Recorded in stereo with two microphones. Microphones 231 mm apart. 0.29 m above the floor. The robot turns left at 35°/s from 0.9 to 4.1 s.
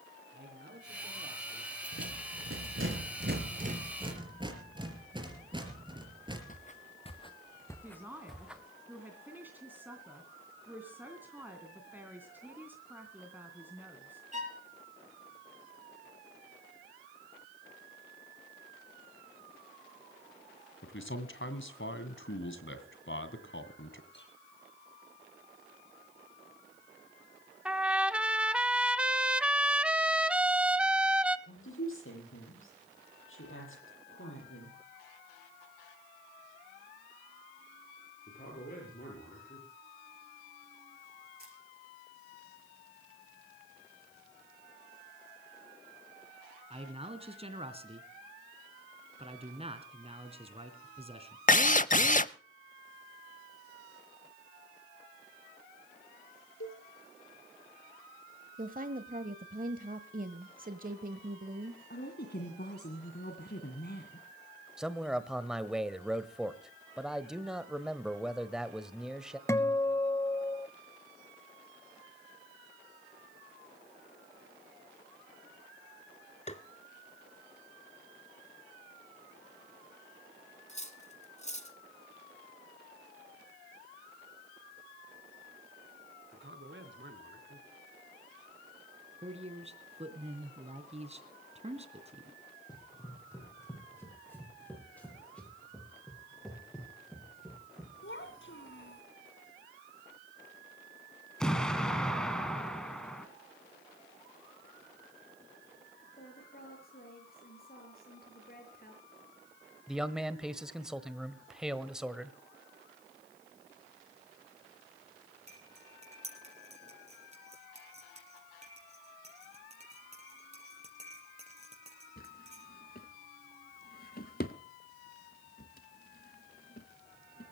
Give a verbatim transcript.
Keziah, who had finished his supper, grew so tired of the fairy's tedious prattle about his nose. But we sometimes find tools left by the carpenter. What did you say, Hims? She asked quietly. The top of the legs, my monitor. I acknowledge his generosity, but I do not acknowledge his right of possession. You'll find the party at the Pine Top Inn, said J. Pinkney Bloom. I don't think an advising you know better than that. Somewhere upon my way the road forked, but I do not remember whether that was near Sh- Courtiers, footmen, lackeys, turnspits. The young man paced his consulting room, pale and disordered.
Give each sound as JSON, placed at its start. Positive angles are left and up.
{"t": 0.3, "sound": "a man speaking", "side_deg": -50, "distance_m": 8.0}
{"t": 1.9, "sound": "a rattle", "side_deg": -75, "distance_m": 4.5}
{"t": 6.5, "sound": "footsteps", "side_deg": 35, "distance_m": 1.6}
{"t": 7.8, "sound": "a man speaking", "side_deg": -10, "distance_m": 2.5}
{"t": 14.3, "sound": "a violin", "side_deg": -35, "distance_m": 6.0}
{"t": 20.8, "sound": "a man speaking", "side_deg": 60, "distance_m": 2.5}
{"t": 24.1, "sound": "a clink", "side_deg": 50, "distance_m": 6.5}
{"t": 27.6, "sound": "a trumpet", "side_deg": -5, "distance_m": 0.7}
{"t": 31.5, "sound": "a woman speaking", "side_deg": 65, "distance_m": 9.0}
{"t": 38.3, "sound": "a man speaking", "side_deg": 40, "distance_m": 7.0}
{"t": 41.4, "sound": "a camera shutter", "side_deg": -45, "distance_m": 7.0}
{"t": 46.7, "sound": "a man speaking", "side_deg": -25, "distance_m": 2.5}
{"t": 51.5, "sound": "a drill", "side_deg": 35, "distance_m": 0.5}
{"t": 56.6, "sound": "a cowbell", "side_deg": 65, "distance_m": 1.7}
{"t": 58.6, "sound": "a woman speaking", "side_deg": -40, "distance_m": 1.1}
{"t": 61.9, "sound": "a woman speaking", "side_deg": 45, "distance_m": 2.5}
{"t": 64.8, "sound": "a man speaking", "side_deg": 0, "distance_m": 1.2}
{"t": 69.5, "sound": "a guitar", "side_deg": 15, "distance_m": 0.8}
{"t": 76.5, "sound": "tapping", "side_deg": 30, "distance_m": 1.4}
{"t": 80.7, "sound": "cutlery clinking", "side_deg": 30, "distance_m": 1.8}
{"t": 86.3, "sound": "a man speaking", "side_deg": -55, "distance_m": 3.0}
{"t": 89.2, "sound": "a man speaking", "side_deg": -30, "distance_m": 2.0}
{"t": 92.7, "sound": "running footsteps", "side_deg": 15, "distance_m": 5.5}
{"t": 98.0, "sound": "a child speaking", "side_deg": 55, "distance_m": 2.0}
{"t": 101.4, "sound": "an explosion", "side_deg": 5, "distance_m": 2.5}
{"t": 106.2, "sound": "a woman speaking", "side_deg": 40, "distance_m": 6.0}
{"t": 109.9, "sound": "a man speaking", "side_deg": 0, "distance_m": 1.3}
{"t": 115.5, "sound": "cutlery clinking", "side_deg": -30, "distance_m": 6.5}
{"t": 122.2, "sound": "a drawer", "side_deg": 45, "distance_m": 1.1}